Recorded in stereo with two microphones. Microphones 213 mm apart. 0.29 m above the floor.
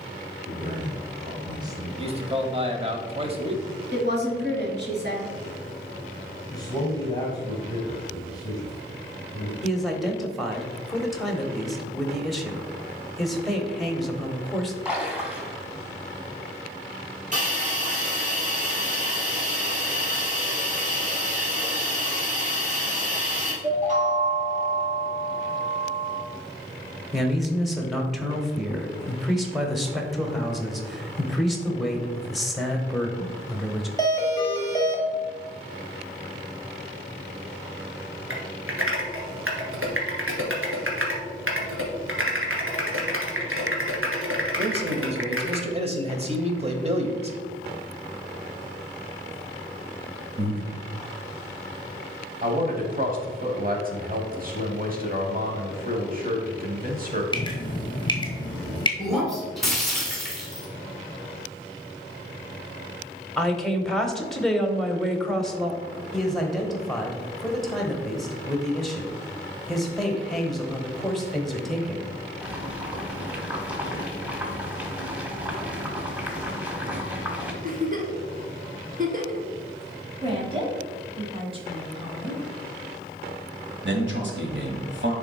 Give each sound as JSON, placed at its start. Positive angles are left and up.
{"t": 0.5, "sound": "a man speaking", "side_deg": -40, "distance_m": 2.0}
{"t": 2.0, "sound": "a man speaking", "side_deg": -30, "distance_m": 1.1}
{"t": 3.9, "sound": "a woman speaking", "side_deg": -55, "distance_m": 1.9}
{"t": 6.5, "sound": "a man speaking", "side_deg": 20, "distance_m": 1.5}
{"t": 9.6, "sound": "a man speaking", "side_deg": 0, "distance_m": 1.1}
{"t": 14.8, "sound": "a splash", "side_deg": -5, "distance_m": 1.7}
{"t": 17.3, "sound": "a hiss", "side_deg": -35, "distance_m": 3.0}
{"t": 23.6, "sound": "a chime", "side_deg": -35, "distance_m": 2.5}
{"t": 27.1, "sound": "a man speaking", "side_deg": 0, "distance_m": 1.2}
{"t": 34.0, "sound": "a doorbell", "side_deg": 15, "distance_m": 1.3}
{"t": 38.3, "sound": "typing on a keyboard", "side_deg": -80, "distance_m": 1.8}
{"t": 44.6, "sound": "a man speaking", "side_deg": -30, "distance_m": 1.0}
{"t": 50.4, "sound": "breathing", "side_deg": -55, "distance_m": 1.5}
{"t": 52.4, "sound": "a man speaking", "side_deg": -40, "distance_m": 1.4}
{"t": 57.3, "sound": "dripping", "side_deg": 20, "distance_m": 1.2}
{"t": 59.0, "sound": "breaking glass", "side_deg": 0, "distance_m": 2.0}
{"t": 63.4, "sound": "a woman speaking", "side_deg": 0, "distance_m": 1.0}
{"t": 66.1, "sound": "a man speaking", "side_deg": 0, "distance_m": 1.4}
{"t": 72.4, "sound": "boiling", "side_deg": -5, "distance_m": 1.2}
{"t": 77.6, "sound": "a giggle", "side_deg": -40, "distance_m": 1.1}
{"t": 80.2, "sound": "a woman speaking", "side_deg": -25, "distance_m": 2.0}
{"t": 83.8, "sound": "a man speaking", "side_deg": -60, "distance_m": 1.8}